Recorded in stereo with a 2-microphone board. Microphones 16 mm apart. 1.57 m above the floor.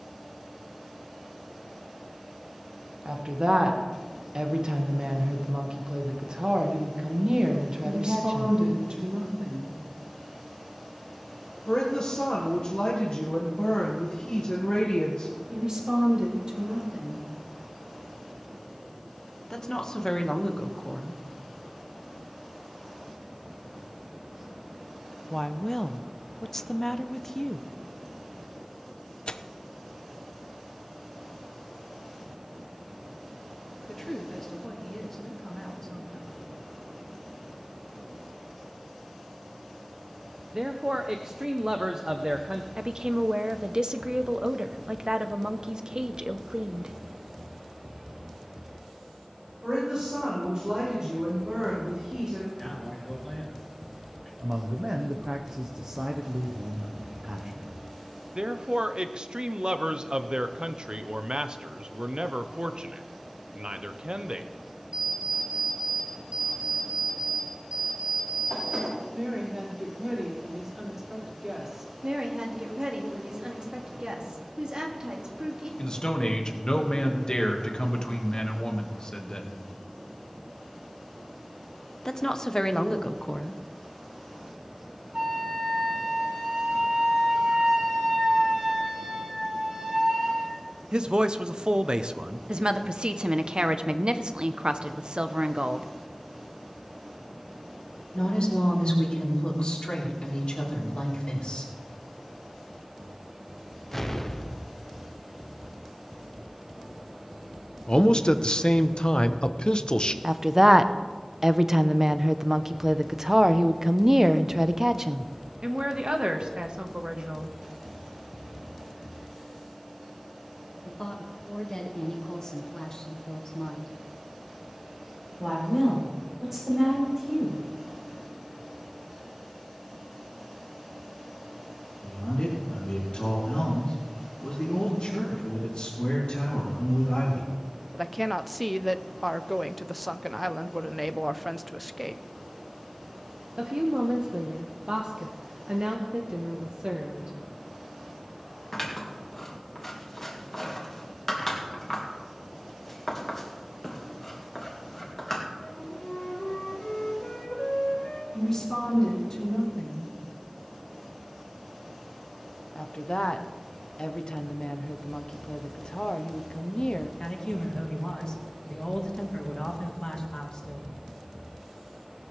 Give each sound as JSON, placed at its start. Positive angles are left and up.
{"t": 3.0, "sound": "a woman speaking", "side_deg": -50, "distance_m": 1.7}
{"t": 7.8, "sound": "a woman speaking", "side_deg": -70, "distance_m": 3.0}
{"t": 11.7, "sound": "a woman speaking", "side_deg": 65, "distance_m": 1.6}
{"t": 15.5, "sound": "a woman speaking", "side_deg": -50, "distance_m": 3.5}
{"t": 19.5, "sound": "a woman speaking", "side_deg": 35, "distance_m": 1.5}
{"t": 25.3, "sound": "a woman speaking", "side_deg": 15, "distance_m": 0.5}
{"t": 29.3, "sound": "tearing paper", "side_deg": 60, "distance_m": 0.5}
{"t": 33.9, "sound": "a woman speaking", "side_deg": 20, "distance_m": 2.0}
{"t": 40.5, "sound": "a man speaking", "side_deg": -40, "distance_m": 0.7}
{"t": 42.8, "sound": "a woman speaking", "side_deg": -50, "distance_m": 0.7}
{"t": 49.6, "sound": "a woman speaking", "side_deg": -50, "distance_m": 7.0}
{"t": 52.6, "sound": "a man speaking", "side_deg": -5, "distance_m": 7.0}
{"t": 54.4, "sound": "a man speaking", "side_deg": -50, "distance_m": 1.0}
{"t": 58.4, "sound": "a man speaking", "side_deg": -60, "distance_m": 0.7}
{"t": 64.9, "sound": "an alarm clock", "side_deg": -75, "distance_m": 6.5}
{"t": 69.1, "sound": "a woman speaking", "side_deg": -25, "distance_m": 4.5}
{"t": 72.0, "sound": "a woman speaking", "side_deg": -60, "distance_m": 2.0}
{"t": 75.8, "sound": "a man speaking", "side_deg": 45, "distance_m": 1.7}
{"t": 82.0, "sound": "a woman speaking", "side_deg": 35, "distance_m": 0.9}
{"t": 85.1, "sound": "a flute", "side_deg": -65, "distance_m": 4.0}
{"t": 90.9, "sound": "a man speaking", "side_deg": -65, "distance_m": 0.6}
{"t": 92.5, "sound": "a woman speaking", "side_deg": -70, "distance_m": 0.7}
{"t": 98.1, "sound": "a woman speaking", "side_deg": 85, "distance_m": 3.5}
{"t": 103.9, "sound": "an explosion", "side_deg": 20, "distance_m": 0.8}
{"t": 107.9, "sound": "a man speaking", "side_deg": 60, "distance_m": 0.7}
{"t": 110.2, "sound": "a woman speaking", "side_deg": -20, "distance_m": 0.7}
{"t": 115.6, "sound": "a woman speaking", "side_deg": -65, "distance_m": 1.4}
{"t": 120.8, "sound": "a woman speaking", "side_deg": 40, "distance_m": 1.2}
{"t": 125.4, "sound": "a woman speaking", "side_deg": -15, "distance_m": 6.5}
{"t": 132.0, "sound": "a man speaking", "side_deg": 85, "distance_m": 3.0}
{"t": 137.9, "sound": "a woman speaking", "side_deg": 0, "distance_m": 0.6}
{"t": 143.6, "sound": "a woman speaking", "side_deg": -70, "distance_m": 1.1}
{"t": 148.7, "sound": "scissors", "side_deg": 20, "distance_m": 2.0}
{"t": 155.6, "sound": "a flute", "side_deg": 55, "distance_m": 3.5}
{"t": 158.3, "sound": "a woman speaking", "side_deg": 30, "distance_m": 4.0}
{"t": 162.8, "sound": "a woman speaking", "side_deg": 60, "distance_m": 0.8}
{"t": 167.2, "sound": "a man speaking", "side_deg": 55, "distance_m": 2.0}